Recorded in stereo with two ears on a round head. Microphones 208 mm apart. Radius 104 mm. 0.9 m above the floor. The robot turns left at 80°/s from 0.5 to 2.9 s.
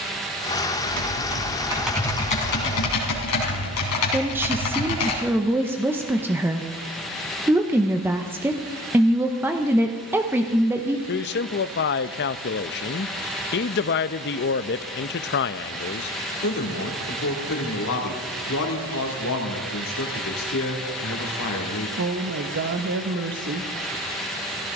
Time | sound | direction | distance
0.8 | typing on a keyboard | 95° right | 3.5 m
4.1 | a woman speaking | 10° right (ahead or behind) | 0.7 m
11.1 | a man speaking | 45° left (ahead or behind) | 0.5 m
16.4 | a man speaking | 65° left (ahead or behind) | 2.5 m
22.0 | a woman speaking | 55° right (ahead or behind) | 0.9 m